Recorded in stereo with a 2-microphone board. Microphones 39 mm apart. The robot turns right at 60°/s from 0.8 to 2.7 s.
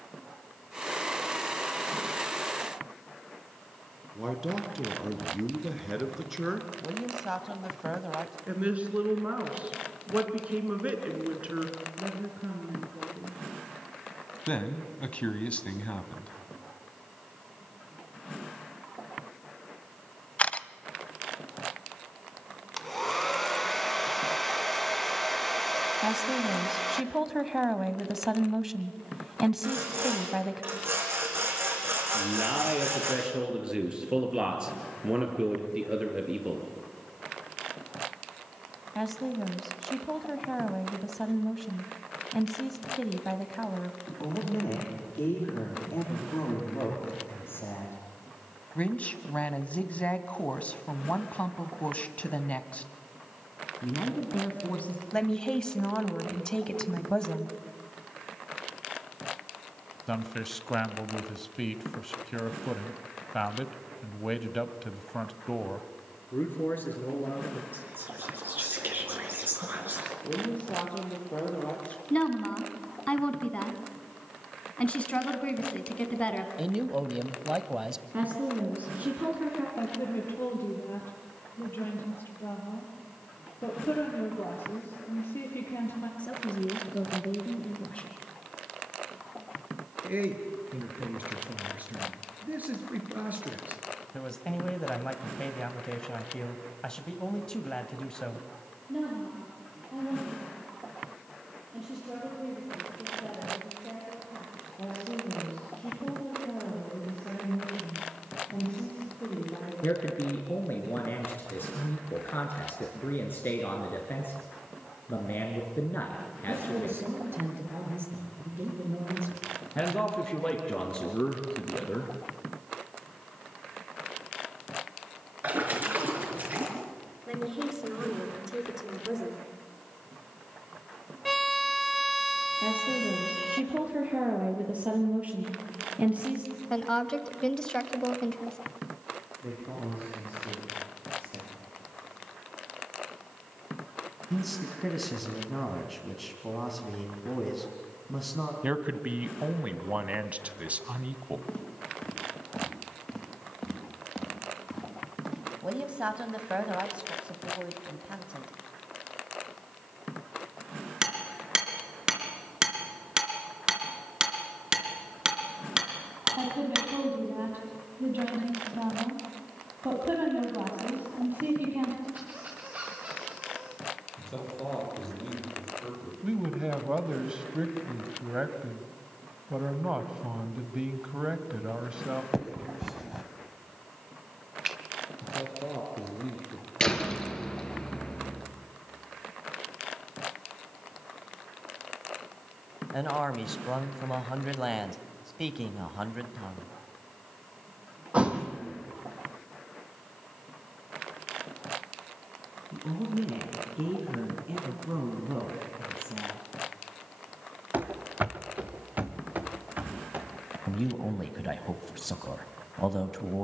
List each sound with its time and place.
4.2 s a man speaking: 10° right (ahead or behind), 2.5 m
6.8 s a woman speaking: 10° right (ahead or behind), 1.4 m
8.5 s a woman speaking: 35° right (ahead or behind), 3 m
12.0 s a woman speaking: 45° right (ahead or behind), 3.5 m
14.5 s a man speaking: 35° left (ahead or behind), 1.4 m
20.4 s a camera shutter: 35° left (ahead or behind), 0.6 m
22.8 s a hair dryer: 5° left (ahead or behind), 0.9 m
26.0 s a woman speaking: 10° right (ahead or behind), 1.4 m
29.6 s sawing: 85° right, 6.5 m
32.1 s a man speaking: 25° right (ahead or behind), 3.5 m
39.0 s a woman speaking: 5° left (ahead or behind), 1.2 m
44.1 s a woman speaking: 80° left, 9 m
48.8 s a woman speaking: 35° left (ahead or behind), 1.2 m
53.8 s a man speaking: 40° left (ahead or behind), 2.5 m
55.1 s a woman speaking: 20° left (ahead or behind), 1.5 m
60.1 s a man speaking: 5° left (ahead or behind), 1.0 m
66.3 s a man speaking: 55° left (ahead or behind), 3.5 m
67.7 s whispering: 60° right (ahead or behind), 4 m
70.2 s a woman speaking: 35° left (ahead or behind), 6 m
72.1 s a woman speaking: 35° left (ahead or behind), 2.5 m
76.6 s a man speaking: 15° right (ahead or behind), 1.1 m
78.1 s a woman speaking: 45° right (ahead or behind), 3.5 m
79.8 s a woman speaking: 75° left (ahead or behind), 6 m
86.2 s a woman speaking: 30° left (ahead or behind), 3.5 m
90.0 s a man speaking: 45° right (ahead or behind), 3.5 m
94.1 s a man speaking: 20° left (ahead or behind), 1.6 m
98.9 s a woman speaking: 15° right (ahead or behind), 5.5 m
104.8 s a woman speaking: 35° left (ahead or behind), 8.5 m
109.8 s a man speaking: 60° left (ahead or behind), 2.5 m
116.3 s a man speaking: 70° right (ahead or behind), 5 m
119.8 s a man speaking: 30° left (ahead or behind), 3 m
125.4 s a splash: 50° right (ahead or behind), 4.5 m
127.3 s a woman speaking: 10° right (ahead or behind), 4 m
131.2 s a violin: centre (ahead or behind), 0.7 m
132.6 s a woman speaking: 40° right (ahead or behind), 4.5 m
136.7 s a woman speaking: 20° left (ahead or behind), 1.1 m
139.4 s a man speaking: 65° right (ahead or behind), 6 m
144.3 s a man speaking: centre (ahead or behind), 2.5 m
148.6 s a man speaking: 35° right (ahead or behind), 1.3 m
151.5 s footsteps: 35° left (ahead or behind), 3.5 m; by 155.4 s 10° right (ahead or behind), 3.5 m
155.6 s a woman speaking: 30° right (ahead or behind), 1.7 m
161.0 s hammering: 20° right (ahead or behind), 3 m
166.4 s a woman speaking: 55° right (ahead or behind), 7 m
172.1 s a squeak: 45° right (ahead or behind), 4.5 m
174.2 s a man speaking: 15° left (ahead or behind), 8 m
176.2 s a man speaking: 20° right (ahead or behind), 1.6 m
182.3 s a finger snap: 5° right (ahead or behind), 1.1 m
185.2 s a man speaking: 15° left (ahead or behind), 3.5 m
186.8 s a door slam: 20° left (ahead or behind), 2.5 m
192.9 s a man speaking: 10° right (ahead or behind), 1.0 m
198.1 s a thud: 30° right (ahead or behind), 2.5 m
202.7 s a woman speaking: 55° right (ahead or behind), 3 m
207.7 s running footsteps: 45° right (ahead or behind), 0.6 m
210.7 s a man speaking: 5° left (ahead or behind), 1.1 m